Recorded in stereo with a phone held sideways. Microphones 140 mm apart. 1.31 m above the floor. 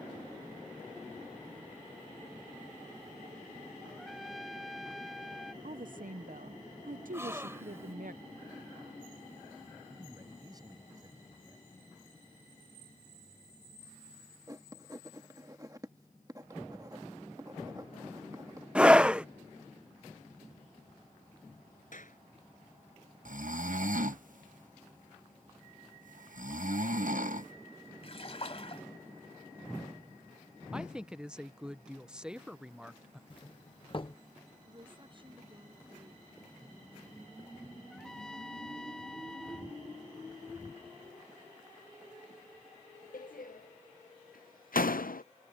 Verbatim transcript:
All the same, though, I do wish you could have been married. I think it is a good deal safer, remarked.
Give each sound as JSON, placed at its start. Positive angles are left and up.
{"t": 3.9, "sound": "a trumpet", "side_deg": 0}
{"t": 5.6, "sound": "a woman speaking", "side_deg": -75}
{"t": 7.1, "sound": "a gasp", "side_deg": -20}
{"t": 9.9, "sound": "a man speaking", "side_deg": -30}
{"t": 14.5, "sound": "writing", "side_deg": -25}
{"t": 18.8, "sound": "a scream", "side_deg": -10}
{"t": 21.9, "sound": "a clap", "side_deg": 70}
{"t": 23.2, "sound": "snoring", "side_deg": -70}
{"t": 28.0, "sound": "a splash", "side_deg": 45}
{"t": 30.7, "sound": "a woman speaking", "side_deg": -5}
{"t": 33.3, "sound": "a doorbell", "side_deg": 35}
{"t": 34.7, "sound": "a woman speaking", "side_deg": -35}
{"t": 37.9, "sound": "a trumpet", "side_deg": 5}
{"t": 43.1, "sound": "a door slam", "side_deg": 85}